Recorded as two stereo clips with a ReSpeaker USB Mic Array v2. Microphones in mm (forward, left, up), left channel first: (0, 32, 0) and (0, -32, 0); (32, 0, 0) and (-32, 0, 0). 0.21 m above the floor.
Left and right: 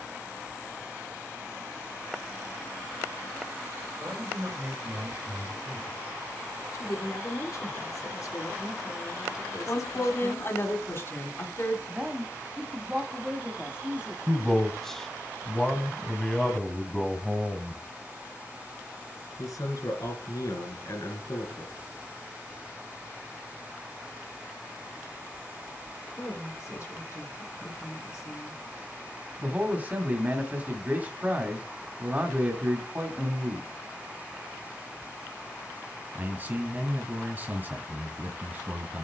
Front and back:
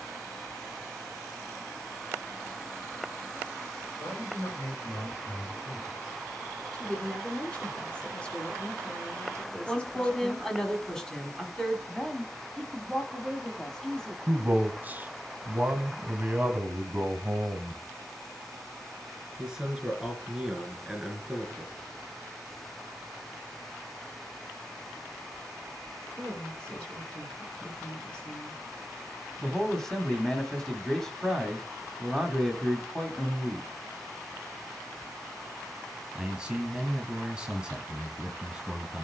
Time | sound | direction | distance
4.0 | a man speaking | 35° right | 3.5 m
6.7 | a woman speaking | 70° left | 3 m
9.7 | a woman speaking | 75° left | 1.6 m
11.9 | a woman speaking | 55° right | 1.0 m
14.3 | a man speaking | 170° left | 1.0 m
19.4 | a man speaking | 100° left | 3.5 m
26.2 | a woman speaking | 70° left | 3 m
29.4 | a man speaking | 75° right | 1.2 m
36.1 | a man speaking | 120° right | 1.7 m